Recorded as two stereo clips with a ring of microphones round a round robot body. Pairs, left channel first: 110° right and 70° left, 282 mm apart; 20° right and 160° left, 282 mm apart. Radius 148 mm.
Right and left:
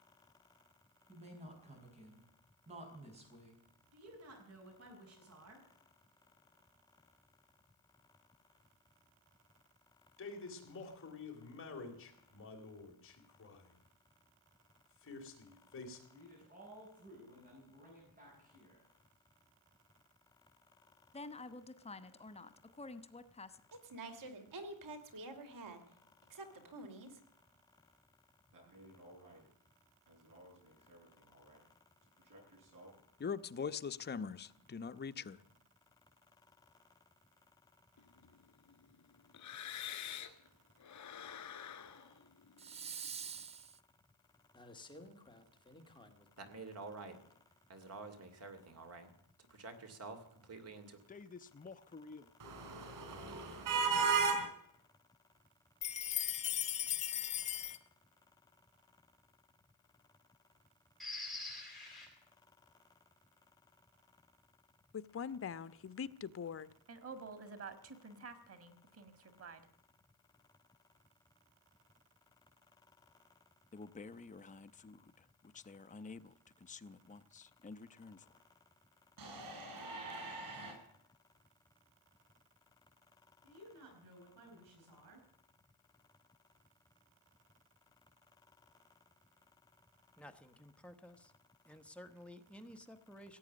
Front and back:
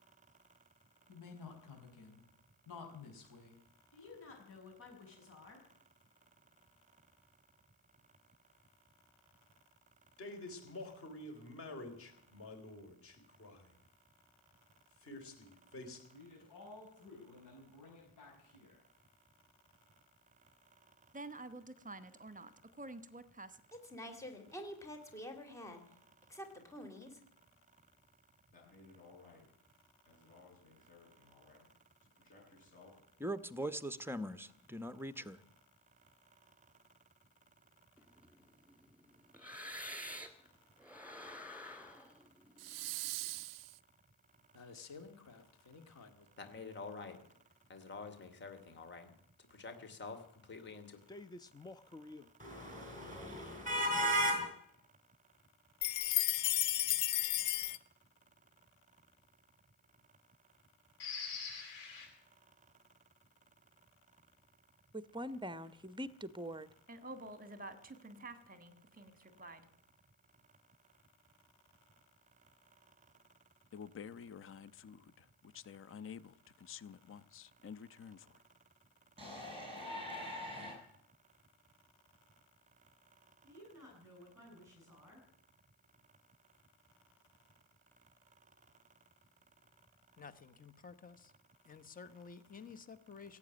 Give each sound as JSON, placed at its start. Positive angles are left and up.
{"t": 1.1, "sound": "a woman speaking", "azimuth_deg": 0, "distance_m": 5.0}
{"t": 3.9, "sound": "a woman speaking", "azimuth_deg": 25, "distance_m": 5.5}
{"t": 10.2, "sound": "a man speaking", "azimuth_deg": -65, "distance_m": 3.5}
{"t": 16.1, "sound": "a man speaking", "azimuth_deg": 5, "distance_m": 6.0}
{"t": 21.1, "sound": "a woman speaking", "azimuth_deg": -165, "distance_m": 1.1}
{"t": 23.7, "sound": "a woman speaking", "azimuth_deg": 60, "distance_m": 3.0}
{"t": 28.5, "sound": "a man speaking", "azimuth_deg": 45, "distance_m": 9.0}
{"t": 33.2, "sound": "a man speaking", "azimuth_deg": -125, "distance_m": 0.7}
{"t": 38.0, "sound": "breathing", "azimuth_deg": -115, "distance_m": 1.7}
{"t": 42.6, "sound": "a hiss", "azimuth_deg": 140, "distance_m": 0.6}
{"t": 44.5, "sound": "a man speaking", "azimuth_deg": -40, "distance_m": 2.5}
{"t": 46.4, "sound": "a man speaking", "azimuth_deg": 30, "distance_m": 2.5}
{"t": 51.1, "sound": "a man speaking", "azimuth_deg": -85, "distance_m": 0.6}
{"t": 52.4, "sound": "a car horn", "azimuth_deg": 90, "distance_m": 3.5}
{"t": 55.8, "sound": "a chime", "azimuth_deg": -45, "distance_m": 0.7}
{"t": 61.0, "sound": "a bird", "azimuth_deg": -25, "distance_m": 7.5}
{"t": 64.9, "sound": "a woman speaking", "azimuth_deg": -135, "distance_m": 0.7}
{"t": 66.9, "sound": "a woman speaking", "azimuth_deg": 100, "distance_m": 1.8}
{"t": 73.7, "sound": "a man speaking", "azimuth_deg": -55, "distance_m": 0.7}
{"t": 79.2, "sound": "a shout", "azimuth_deg": 85, "distance_m": 7.5}
{"t": 83.4, "sound": "a woman speaking", "azimuth_deg": 75, "distance_m": 10.0}
{"t": 90.2, "sound": "a man speaking", "azimuth_deg": -30, "distance_m": 1.2}